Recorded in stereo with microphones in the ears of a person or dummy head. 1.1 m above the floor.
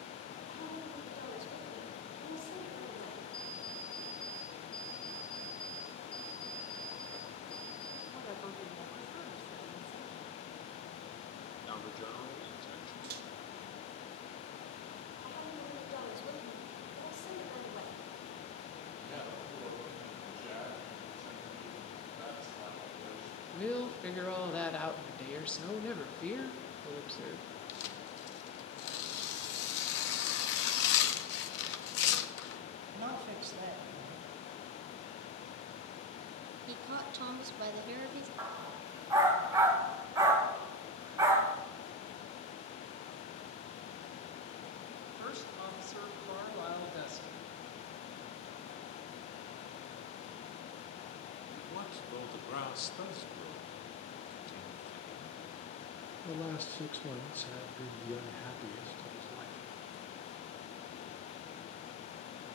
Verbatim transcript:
Now the general intention. I don't know what it does. What do you, I'll send it right away. Yeah, Jack, that's how it goes. We'll figure all that out in a day or so, never fear, we'll observe. I'll fix that. He caught Thomas by the hair of his First Officer Carlisle Destin. Once though the grass does grow, the last six months have been the unhappiest of his life.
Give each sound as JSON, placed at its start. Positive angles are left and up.
{"t": 0.5, "sound": "a woman speaking", "side_deg": 45, "distance_m": 5.0}
{"t": 3.3, "sound": "an alarm clock", "side_deg": 10, "distance_m": 1.9}
{"t": 8.1, "sound": "a woman speaking", "side_deg": 30, "distance_m": 2.5}
{"t": 11.7, "sound": "a man speaking", "side_deg": 25, "distance_m": 1.3}
{"t": 13.0, "sound": "a microwave", "side_deg": -60, "distance_m": 0.9}
{"t": 15.2, "sound": "a woman speaking", "side_deg": 85, "distance_m": 4.0}
{"t": 19.0, "sound": "a man speaking", "side_deg": 5, "distance_m": 7.5}
{"t": 23.5, "sound": "a woman speaking", "side_deg": 5, "distance_m": 1.1}
{"t": 27.7, "sound": "tearing paper", "side_deg": 65, "distance_m": 1.2}
{"t": 32.9, "sound": "a man speaking", "side_deg": -50, "distance_m": 2.5}
{"t": 36.7, "sound": "a woman speaking", "side_deg": -55, "distance_m": 0.9}
{"t": 38.4, "sound": "a dog barking", "side_deg": -15, "distance_m": 1.8}
{"t": 45.2, "sound": "a woman speaking", "side_deg": 75, "distance_m": 2.0}
{"t": 51.5, "sound": "a man speaking", "side_deg": 55, "distance_m": 1.4}
{"t": 56.2, "sound": "a man speaking", "side_deg": 5, "distance_m": 1.0}